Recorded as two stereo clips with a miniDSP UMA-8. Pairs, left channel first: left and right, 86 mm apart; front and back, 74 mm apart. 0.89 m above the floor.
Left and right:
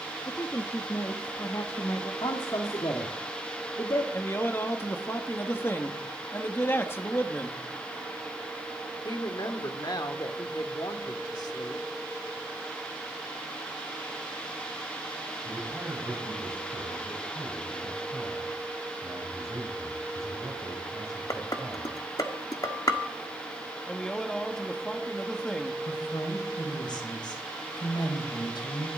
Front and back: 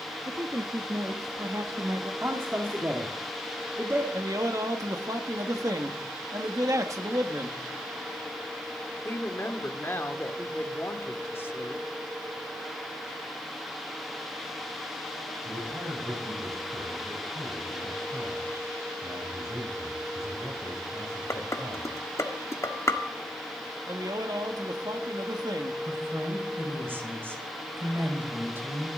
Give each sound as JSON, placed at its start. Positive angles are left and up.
{"t": 0.2, "sound": "a woman speaking", "azimuth_deg": 140, "distance_m": 0.9}
{"t": 2.2, "sound": "a man speaking", "azimuth_deg": 120, "distance_m": 1.7}
{"t": 4.1, "sound": "a man speaking", "azimuth_deg": 150, "distance_m": 1.6}
{"t": 9.1, "sound": "a woman speaking", "azimuth_deg": 55, "distance_m": 1.9}
{"t": 15.4, "sound": "a man speaking", "azimuth_deg": -140, "distance_m": 4.0}
{"t": 21.3, "sound": "dishes clattering", "azimuth_deg": 45, "distance_m": 1.4}
{"t": 23.9, "sound": "a man speaking", "azimuth_deg": 170, "distance_m": 1.6}
{"t": 25.9, "sound": "a woman speaking", "azimuth_deg": 120, "distance_m": 5.0}